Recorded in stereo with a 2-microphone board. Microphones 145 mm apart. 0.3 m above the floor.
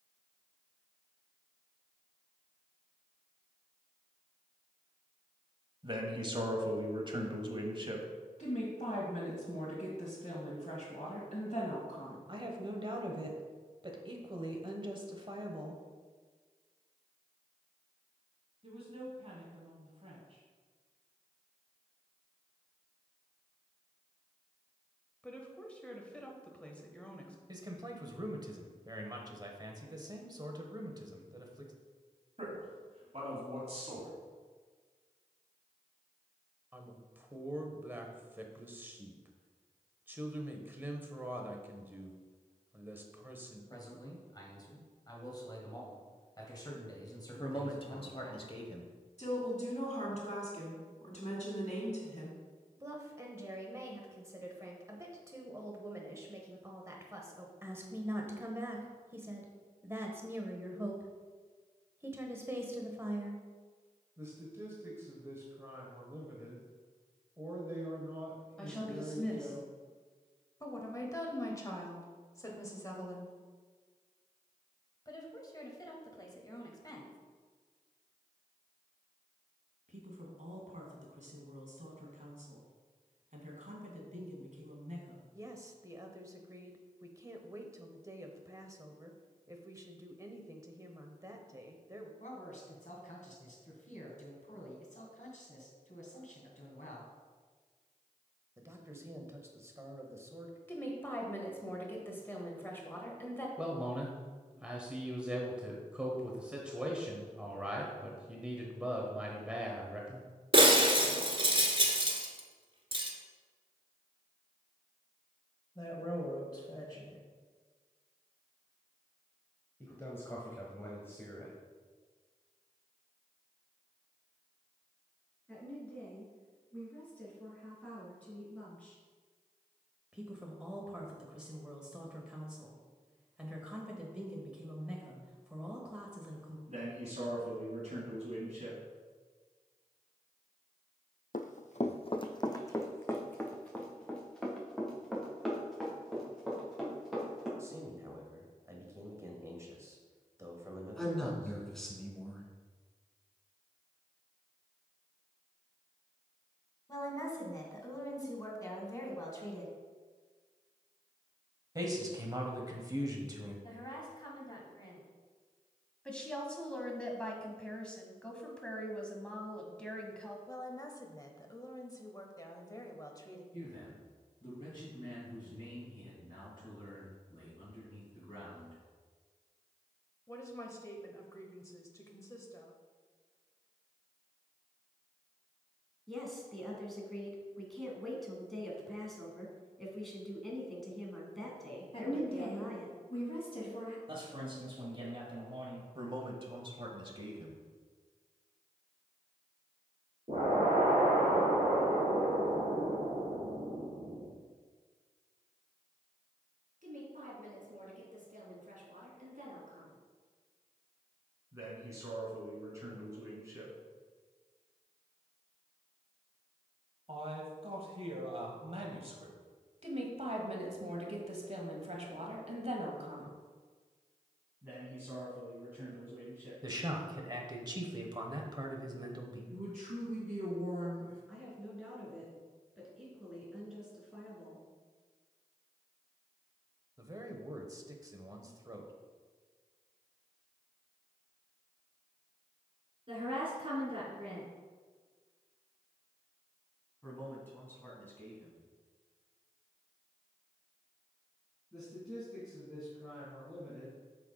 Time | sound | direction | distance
5.8 | a man speaking | 35° right (ahead or behind) | 1.2 m
8.4 | a woman speaking | 50° left (ahead or behind) | 1.6 m
12.3 | a woman speaking | 35° right (ahead or behind) | 1.2 m
18.6 | a woman speaking | 45° right (ahead or behind) | 1.8 m
25.2 | a woman speaking | 10° left (ahead or behind) | 0.9 m
27.5 | a man speaking | 25° right (ahead or behind) | 1.1 m
32.4 | a man speaking | 45° right (ahead or behind) | 2 m
36.7 | a woman speaking | 15° right (ahead or behind) | 0.9 m
43.7 | a man speaking | 30° left (ahead or behind) | 1.9 m
47.4 | a man speaking | 40° left (ahead or behind) | 1.5 m
49.2 | a woman speaking | 45° left (ahead or behind) | 2 m
52.8 | a woman speaking | 20° right (ahead or behind) | 1.0 m
57.6 | a woman speaking | 15° right (ahead or behind) | 1.0 m
64.2 | a man speaking | 20° right (ahead or behind) | 1.3 m
68.6 | a woman speaking | 5° left (ahead or behind) | 1.3 m
70.6 | a woman speaking | 25° left (ahead or behind) | 1.4 m
75.0 | a woman speaking | 25° left (ahead or behind) | 1.5 m
79.9 | a woman speaking | 60° right (ahead or behind) | 2 m
85.3 | a woman speaking | 20° right (ahead or behind) | 0.9 m
92.2 | a man speaking | 60° left (ahead or behind) | 2.5 m
98.6 | a man speaking | 20° right (ahead or behind) | 1.0 m
100.7 | a woman speaking | 15° left (ahead or behind) | 1.5 m
103.6 | a man speaking | 5° right (ahead or behind) | 1.1 m
110.5 | breaking glass | 40° right (ahead or behind) | 1.3 m
115.8 | a man speaking | 30° left (ahead or behind) | 1.4 m
119.8 | a man speaking | 15° left (ahead or behind) | 1.2 m
125.5 | a woman speaking | 10° left (ahead or behind) | 3.5 m
130.1 | a woman speaking | 5° right (ahead or behind) | 1.4 m
136.7 | a man speaking | 60° right (ahead or behind) | 2 m
141.3 | running footsteps | 70° left (ahead or behind) | 0.6 m
147.6 | a man speaking | 20° right (ahead or behind) | 1.4 m
151.0 | a man speaking | 5° left (ahead or behind) | 2.5 m
156.9 | a woman speaking | 25° left (ahead or behind) | 1.9 m
161.8 | a man speaking | 25° right (ahead or behind) | 1.5 m
163.6 | a woman speaking | 30° left (ahead or behind) | 2 m
166.1 | a woman speaking | 10° left (ahead or behind) | 1.5 m
170.5 | a woman speaking | 25° left (ahead or behind) | 1.0 m
173.5 | a man speaking | 30° left (ahead or behind) | 3 m
180.3 | a woman speaking | 20° left (ahead or behind) | 0.9 m
186.1 | a woman speaking | centre (ahead or behind) | 2.5 m
191.9 | a woman speaking | 40° left (ahead or behind) | 2.5 m
194.1 | a man speaking | 35° right (ahead or behind) | 1.8 m
195.9 | a man speaking | 35° right (ahead or behind) | 1.2 m
200.3 | an explosion | 55° right (ahead or behind) | 3 m
206.8 | a woman speaking | 65° right (ahead or behind) | 3 m
211.5 | a man speaking | 20° right (ahead or behind) | 3.5 m
217.1 | a man speaking | 45° right (ahead or behind) | 1.5 m
219.8 | a woman speaking | 50° right (ahead or behind) | 1.6 m
224.6 | a man speaking | 15° right (ahead or behind) | 2.5 m
226.6 | a man speaking | 30° right (ahead or behind) | 0.9 m
229.5 | a man speaking | 60° right (ahead or behind) | 2.5 m
231.3 | a woman speaking | 5° right (ahead or behind) | 3.5 m
237.0 | a man speaking | 25° right (ahead or behind) | 0.9 m
243.1 | a woman speaking | 35° right (ahead or behind) | 3 m
247.0 | a man speaking | 15° left (ahead or behind) | 2.5 m
251.7 | a man speaking | centre (ahead or behind) | 3 m